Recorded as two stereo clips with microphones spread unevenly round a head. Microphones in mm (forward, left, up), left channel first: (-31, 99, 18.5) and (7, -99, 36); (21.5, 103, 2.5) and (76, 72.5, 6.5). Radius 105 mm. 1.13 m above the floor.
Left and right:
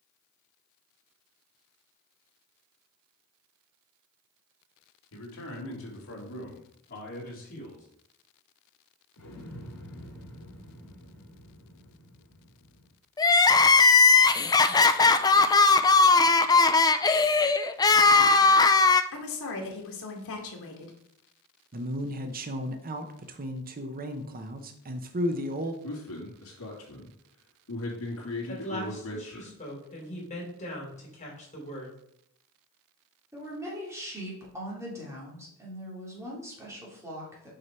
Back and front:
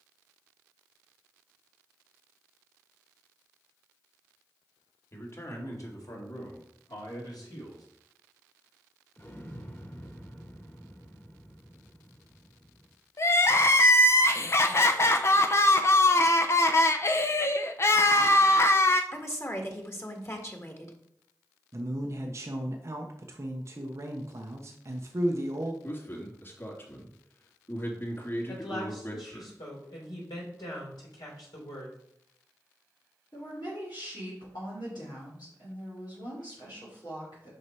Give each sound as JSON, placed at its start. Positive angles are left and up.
{"t": 5.1, "sound": "a man speaking", "azimuth_deg": 110, "distance_m": 2.5}
{"t": 9.2, "sound": "an explosion", "azimuth_deg": 100, "distance_m": 1.8}
{"t": 13.2, "sound": "crying", "azimuth_deg": 160, "distance_m": 0.5}
{"t": 19.1, "sound": "a woman speaking", "azimuth_deg": 105, "distance_m": 1.9}
{"t": 21.7, "sound": "a man speaking", "azimuth_deg": -50, "distance_m": 0.7}
{"t": 25.8, "sound": "a man speaking", "azimuth_deg": 95, "distance_m": 2.5}
{"t": 28.5, "sound": "a woman speaking", "azimuth_deg": 155, "distance_m": 3.5}
{"t": 33.3, "sound": "a woman speaking", "azimuth_deg": -155, "distance_m": 2.5}